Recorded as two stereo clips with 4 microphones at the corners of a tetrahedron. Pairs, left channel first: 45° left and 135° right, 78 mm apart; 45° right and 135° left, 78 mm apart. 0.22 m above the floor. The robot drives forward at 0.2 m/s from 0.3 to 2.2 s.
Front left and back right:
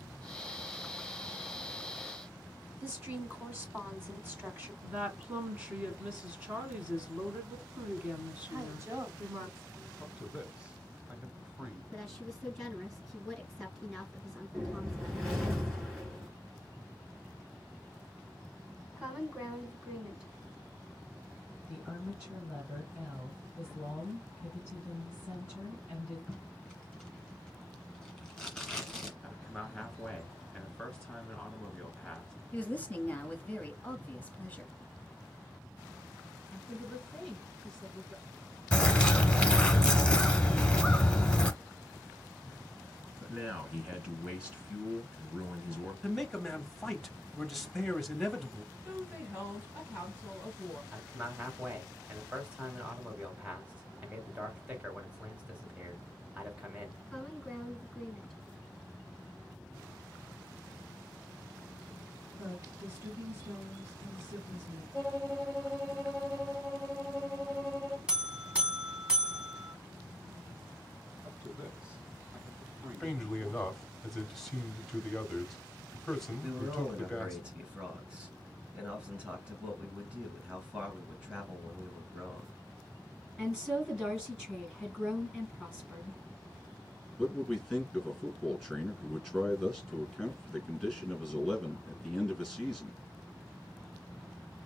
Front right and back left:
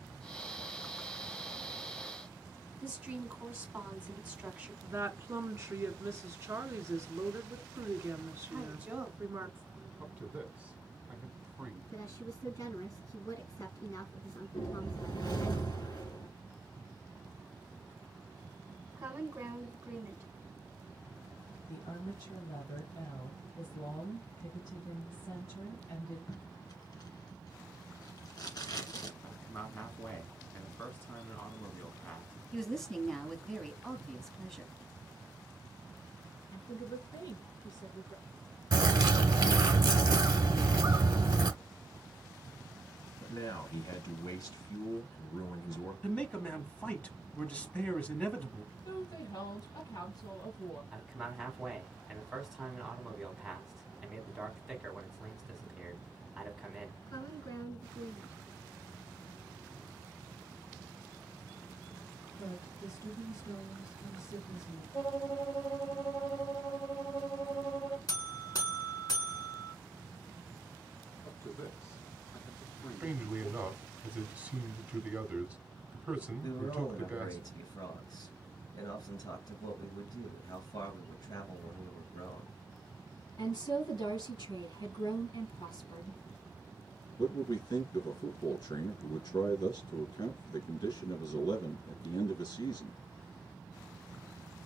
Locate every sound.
2.8 s a woman speaking: 170° right, 1.9 m
4.8 s a woman speaking: 165° left, 1.3 m
8.5 s a woman speaking: 165° right, 1.5 m
10.0 s a man speaking: 170° left, 1.1 m
11.9 s a woman speaking: 45° right, 2 m
14.5 s a whoosh: 55° right, 4 m
19.0 s a woman speaking: 160° left, 1.3 m
21.7 s a woman speaking: 65° right, 2 m
26.3 s tape being pulled: 40° right, 1.7 m
29.2 s a man speaking: 30° right, 1.6 m
32.5 s a woman speaking: 25° left, 1.0 m
36.5 s a woman speaking: 50° right, 3 m
38.7 s a bird: 120° left, 0.8 m
43.2 s a man speaking: 60° right, 2.5 m
46.0 s a man speaking: 40° right, 1.0 m
48.9 s a woman speaking: 70° right, 4 m
50.9 s a man speaking: 150° right, 1.0 m
57.1 s a woman speaking: 45° right, 2 m
62.4 s a woman speaking: 85° right, 3 m
64.9 s a violin: 45° right, 4 m
68.1 s a buzzer: 60° right, 0.8 m
71.2 s a man speaking: 70° right, 2 m
73.0 s a man speaking: 125° left, 1.0 m
76.4 s a man speaking: 60° right, 2 m
83.4 s a woman speaking: 55° right, 3 m
87.2 s a man speaking: 50° right, 2.5 m